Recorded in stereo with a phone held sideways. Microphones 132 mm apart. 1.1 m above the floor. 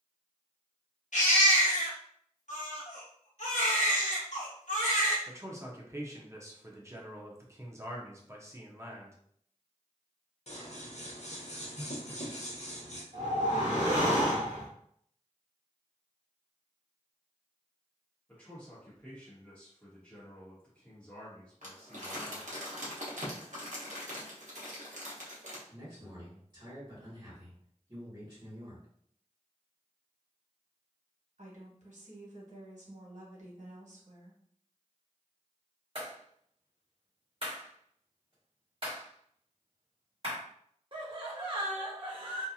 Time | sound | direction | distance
1.1 | a baby crying | 75° left (ahead or behind) | 0.8 m
5.3 | a man speaking | 25° right (ahead or behind) | 0.5 m
10.5 | scissors | 60° left (ahead or behind) | 0.6 m
13.1 | a whoosh | 65° right (ahead or behind) | 1.1 m
18.3 | a man speaking | 15° left (ahead or behind) | 1.1 m
21.6 | crumpling | 75° right (ahead or behind) | 0.9 m
25.7 | a man speaking | 35° right (ahead or behind) | 1.8 m
31.4 | a woman speaking | 70° right (ahead or behind) | 1.1 m
36.0 | a clap | 45° right (ahead or behind) | 1.4 m
40.9 | laughter | 40° right (ahead or behind) | 0.7 m